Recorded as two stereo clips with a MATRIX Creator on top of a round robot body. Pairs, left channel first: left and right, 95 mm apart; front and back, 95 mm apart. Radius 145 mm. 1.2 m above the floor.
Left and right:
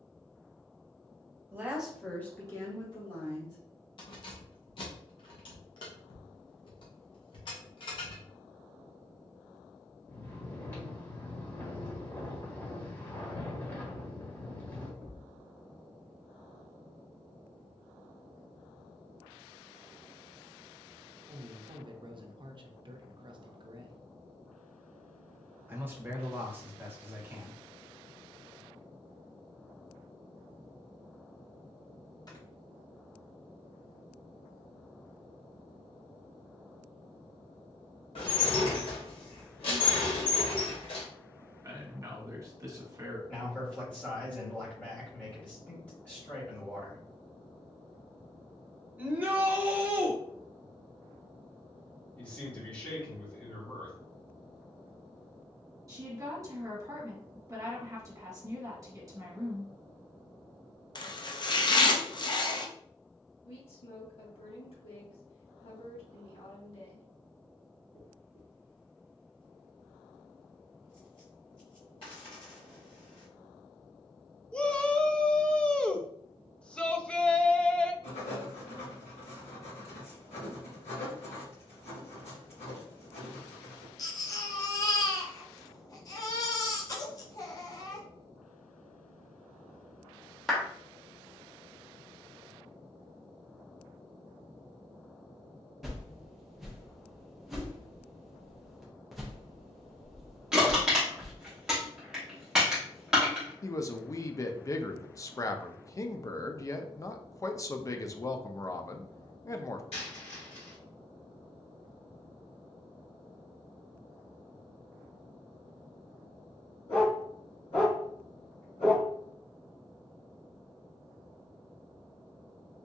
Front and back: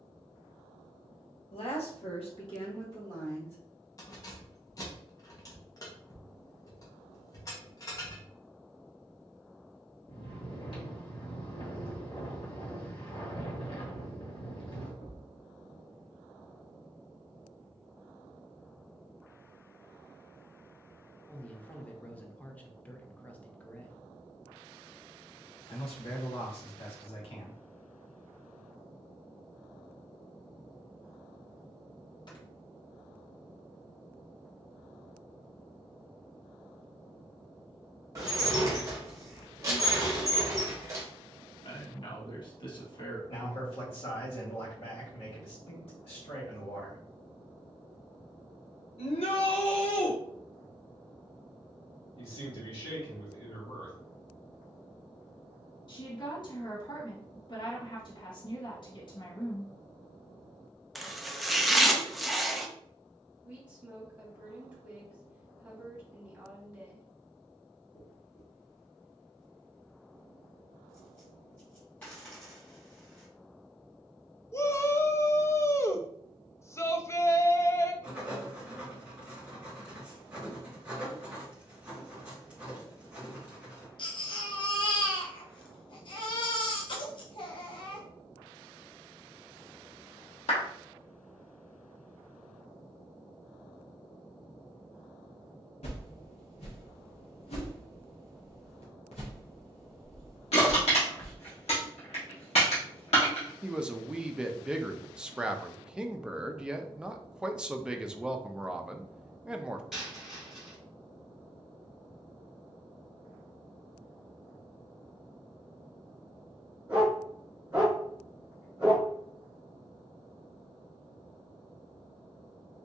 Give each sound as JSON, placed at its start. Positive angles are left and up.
{"t": 1.5, "sound": "a woman speaking", "azimuth_deg": -20, "distance_m": 1.3}
{"t": 4.0, "sound": "keys jangling", "azimuth_deg": 55, "distance_m": 0.7}
{"t": 10.1, "sound": "snoring", "azimuth_deg": 25, "distance_m": 1.7}
{"t": 15.0, "sound": "a thud", "azimuth_deg": 125, "distance_m": 1.1}
{"t": 21.3, "sound": "a man speaking", "azimuth_deg": -70, "distance_m": 0.7}
{"t": 25.7, "sound": "a man speaking", "azimuth_deg": -20, "distance_m": 1.0}
{"t": 32.3, "sound": "snoring", "azimuth_deg": 40, "distance_m": 1.2}
{"t": 38.1, "sound": "dishes clattering", "azimuth_deg": 125, "distance_m": 0.9}
{"t": 41.6, "sound": "a man speaking", "azimuth_deg": -35, "distance_m": 1.3}
{"t": 43.3, "sound": "a man speaking", "azimuth_deg": 20, "distance_m": 1.5}
{"t": 49.0, "sound": "a shout", "azimuth_deg": -15, "distance_m": 0.9}
{"t": 52.2, "sound": "a man speaking", "azimuth_deg": 25, "distance_m": 1.5}
{"t": 55.9, "sound": "a woman speaking", "azimuth_deg": -35, "distance_m": 1.3}
{"t": 61.0, "sound": "chopping", "azimuth_deg": 90, "distance_m": 0.8}
{"t": 63.4, "sound": "a woman speaking", "azimuth_deg": 105, "distance_m": 1.7}
{"t": 67.9, "sound": "a dropped coin", "azimuth_deg": 70, "distance_m": 1.3}
{"t": 74.5, "sound": "a shout", "azimuth_deg": 20, "distance_m": 0.7}
{"t": 78.0, "sound": "writing", "azimuth_deg": 110, "distance_m": 2.0}
{"t": 84.0, "sound": "a baby crying", "azimuth_deg": 35, "distance_m": 0.7}
{"t": 90.5, "sound": "a clap", "azimuth_deg": 0, "distance_m": 1.2}
{"t": 95.8, "sound": "a whoosh", "azimuth_deg": 0, "distance_m": 0.6}
{"t": 100.5, "sound": "crushing", "azimuth_deg": -5, "distance_m": 1.1}
{"t": 103.6, "sound": "a man speaking", "azimuth_deg": 105, "distance_m": 0.6}
{"t": 109.9, "sound": "a dropped coin", "azimuth_deg": 95, "distance_m": 1.4}
{"t": 116.9, "sound": "a dog barking", "azimuth_deg": 115, "distance_m": 1.7}